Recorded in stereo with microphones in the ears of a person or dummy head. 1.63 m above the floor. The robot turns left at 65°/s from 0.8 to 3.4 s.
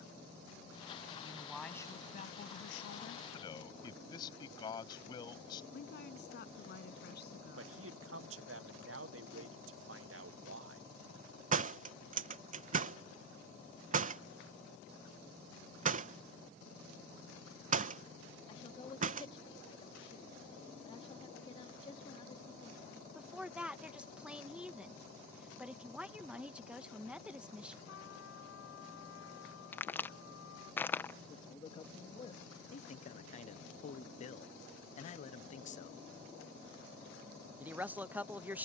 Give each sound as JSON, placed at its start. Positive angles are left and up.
{"t": 1.2, "sound": "a man speaking", "azimuth_deg": -160}
{"t": 3.3, "sound": "a man speaking", "side_deg": 30}
{"t": 5.7, "sound": "a woman speaking", "side_deg": 60}
{"t": 7.6, "sound": "a man speaking", "side_deg": -75}
{"t": 11.5, "sound": "a door slam", "side_deg": -45}
{"t": 18.5, "sound": "a woman speaking", "side_deg": 30}
{"t": 23.1, "sound": "a woman speaking", "side_deg": -5}
{"t": 27.9, "sound": "a trumpet", "side_deg": 90}
{"t": 29.7, "sound": "a crack", "side_deg": 15}
{"t": 31.3, "sound": "a man speaking", "side_deg": 25}
{"t": 32.7, "sound": "a man speaking", "side_deg": 45}
{"t": 37.6, "sound": "a man speaking", "side_deg": -5}